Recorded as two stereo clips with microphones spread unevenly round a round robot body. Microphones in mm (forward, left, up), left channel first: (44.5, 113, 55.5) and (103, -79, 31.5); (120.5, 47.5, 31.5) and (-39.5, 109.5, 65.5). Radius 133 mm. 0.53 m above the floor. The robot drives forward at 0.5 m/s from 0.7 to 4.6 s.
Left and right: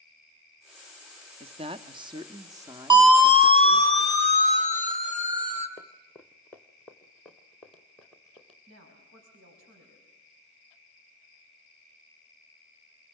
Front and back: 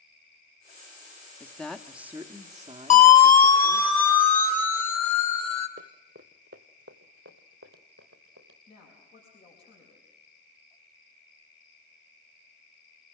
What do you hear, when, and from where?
1.4 s a woman speaking: 75° right, 0.9 m; by 3.9 s 155° right, 1.4 m
2.9 s a siren: 10° right, 3 m; by 5.7 s 35° right, 4 m
5.8 s running footsteps: 175° right, 1.0 m; by 8.6 s 165° right, 3 m
8.7 s a woman speaking: 85° right, 5.5 m